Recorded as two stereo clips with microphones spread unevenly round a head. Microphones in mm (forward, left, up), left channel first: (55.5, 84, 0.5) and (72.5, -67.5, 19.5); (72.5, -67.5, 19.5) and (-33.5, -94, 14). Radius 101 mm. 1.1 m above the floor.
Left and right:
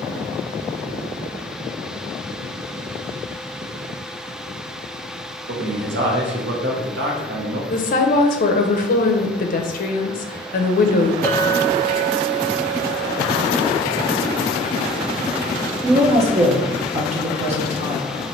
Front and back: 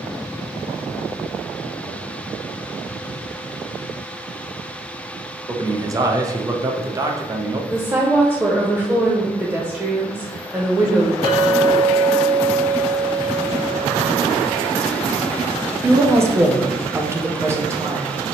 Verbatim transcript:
Opening his eyes, he looked up at the doctor and the sidewalks were overflowing with pedestrians, and the windows. No one has been, up to the present time,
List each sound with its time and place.
5.5 s a man speaking: 105° right, 0.8 m
7.7 s a woman speaking: 120° left, 0.5 m
11.2 s a clink: 175° left, 1.7 m
15.8 s a woman speaking: 120° right, 0.7 m